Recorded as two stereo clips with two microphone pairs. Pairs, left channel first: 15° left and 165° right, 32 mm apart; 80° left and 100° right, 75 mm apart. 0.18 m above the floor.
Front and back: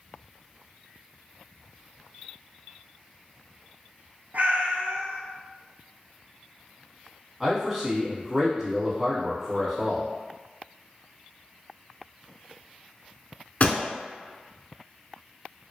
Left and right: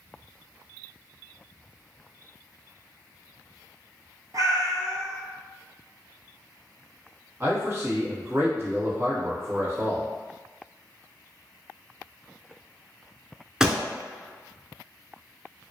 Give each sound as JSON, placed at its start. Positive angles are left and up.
{"t": 4.3, "sound": "a cat meowing", "azimuth_deg": -140, "distance_m": 0.7}
{"t": 7.4, "sound": "a man speaking", "azimuth_deg": -100, "distance_m": 1.2}
{"t": 13.6, "sound": "a pop", "azimuth_deg": -20, "distance_m": 0.5}